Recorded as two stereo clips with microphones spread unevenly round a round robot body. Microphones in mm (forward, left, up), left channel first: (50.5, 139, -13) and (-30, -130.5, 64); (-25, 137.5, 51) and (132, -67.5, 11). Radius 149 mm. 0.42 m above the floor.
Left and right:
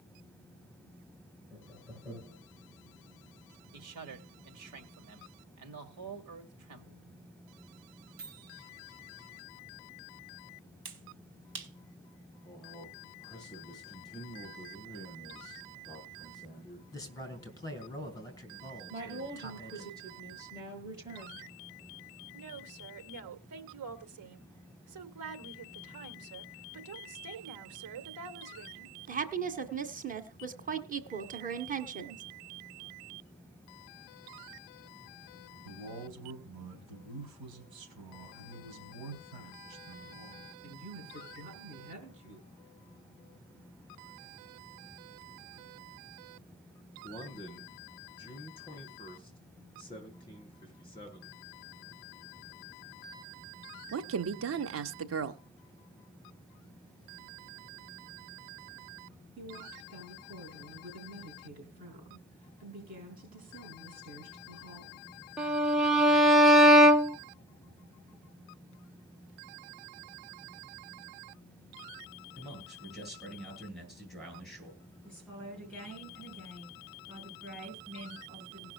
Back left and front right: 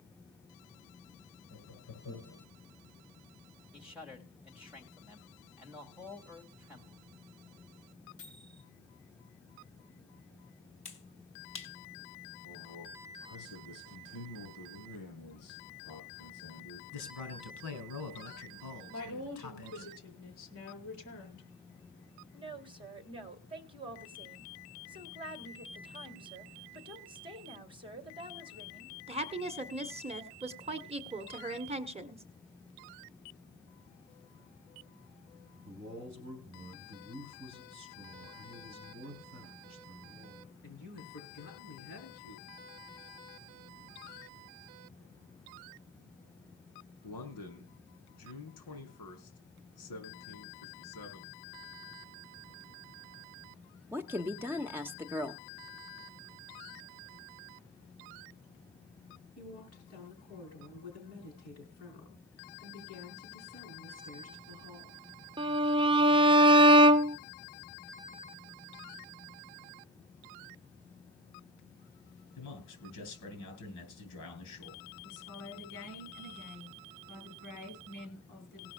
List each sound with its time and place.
1.5 s laughter: 170° left, 6.5 m
3.7 s a man speaking: 135° right, 2 m
8.2 s a microwave: 155° right, 3 m
10.8 s a finger snap: 160° right, 2.5 m
12.4 s a man speaking: 150° left, 9.5 m
16.9 s a man speaking: 145° left, 3 m
18.9 s a woman speaking: 175° left, 7 m
22.3 s a woman speaking: 110° right, 1.9 m
29.1 s a woman speaking: 40° right, 1.5 m
35.6 s a man speaking: 120° right, 4.5 m
40.6 s a man speaking: 175° right, 6.5 m
47.0 s a man speaking: 145° left, 6 m
53.9 s a woman speaking: 110° right, 0.9 m
59.4 s a woman speaking: 170° right, 6 m
65.4 s a violin: straight ahead, 0.6 m
72.3 s a man speaking: 160° left, 7.5 m
75.0 s a woman speaking: 160° left, 9.5 m